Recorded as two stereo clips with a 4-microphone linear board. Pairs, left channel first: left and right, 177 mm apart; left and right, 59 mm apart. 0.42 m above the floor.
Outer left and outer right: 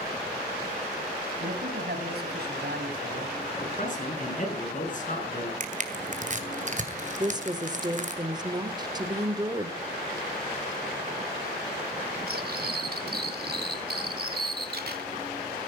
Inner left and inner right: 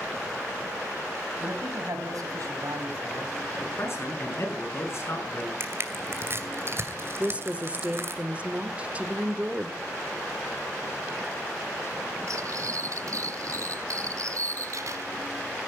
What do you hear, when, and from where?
1.4 s a man speaking: 70° right (ahead or behind), 3.5 m
3.6 s a man speaking: 45° left (ahead or behind), 6 m
5.6 s crushing: 45° right (ahead or behind), 2 m
7.2 s a woman speaking: 25° right (ahead or behind), 1.1 m
12.3 s cutlery clinking: 65° right (ahead or behind), 1.6 m